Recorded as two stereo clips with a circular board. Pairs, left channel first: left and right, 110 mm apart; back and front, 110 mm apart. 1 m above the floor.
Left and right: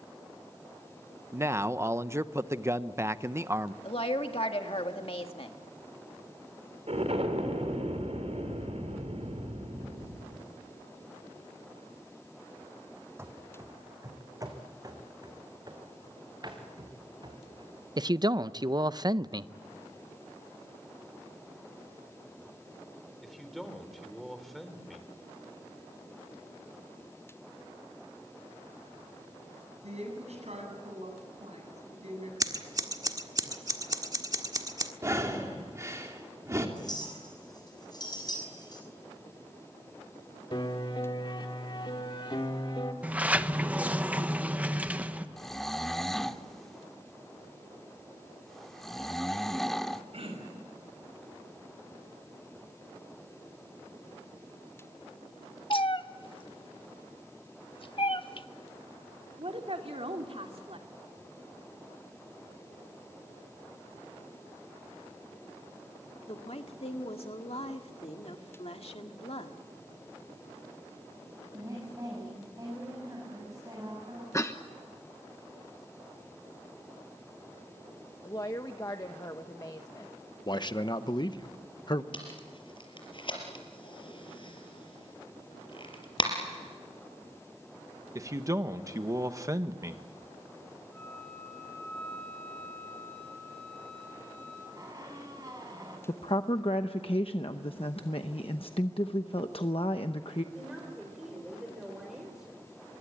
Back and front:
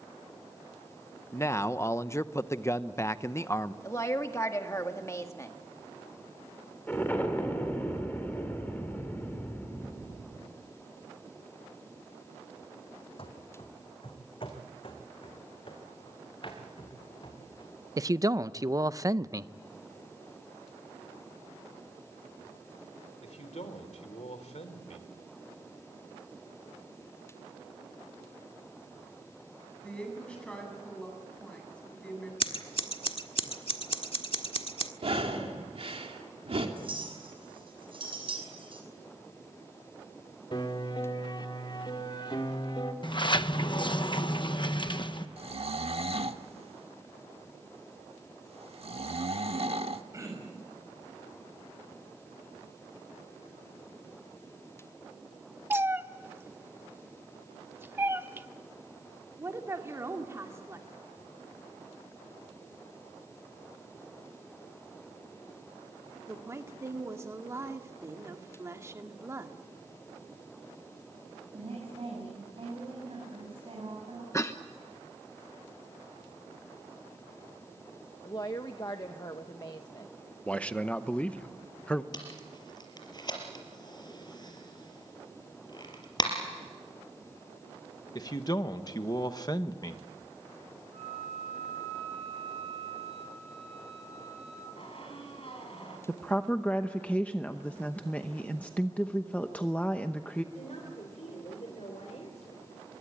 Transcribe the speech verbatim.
Now, Ollinger put the gun back in the arm. The lawyer regarded her with amazement. If you don't, you will offend me. If you don't, you will offend me. The English tried to pull up What about your own past life? The white thing was a live thing of flesh and blood. The lawyer regarded her with amazement. Why should I not believe you? Her... If you don't, you will offend me. The proper gratification of the sentiment he instinctively felt to lie in the creep.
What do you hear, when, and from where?
1.3 s a man speaking: 135° right, 0.7 m
3.8 s a woman speaking: 120° left, 2 m
6.9 s an explosion: 105° right, 3.5 m
13.2 s running footsteps: 155° right, 2.5 m; by 17.8 s 135° right, 6 m
18.0 s a man speaking: 50° right, 0.6 m
23.2 s a man speaking: straight behind, 3 m
29.8 s a woman speaking: 100° right, 8.5 m
32.4 s scissors: 145° right, 1.7 m
35.0 s breathing: 30° right, 3 m
36.8 s a clink: 40° left, 6.5 m
40.5 s a piano: 135° left, 1.7 m
43.0 s a sliding door: 160° right, 0.9 m
45.4 s snoring: 5° left, 0.9 m
50.1 s throat clearing: 60° right, 6.5 m
55.7 s a cat meowing: 65° left, 0.8 m
59.4 s a woman speaking: 65° right, 3 m
66.3 s a woman speaking: 65° left, 1.9 m
71.5 s a woman speaking: 30° right, 8.5 m
74.3 s a cough: 135° left, 1.0 m
78.2 s a woman speaking: 135° left, 1.1 m
80.5 s a man speaking: 105° left, 0.9 m
82.1 s tape being pulled: 130° left, 4.5 m
88.2 s a man speaking: 140° right, 1.2 m
90.9 s a flute: 15° left, 7 m
94.8 s a squeak: 145° right, 6 m
96.1 s a woman speaking: 105° left, 0.8 m
100.5 s a woman speaking: 175° right, 3.5 m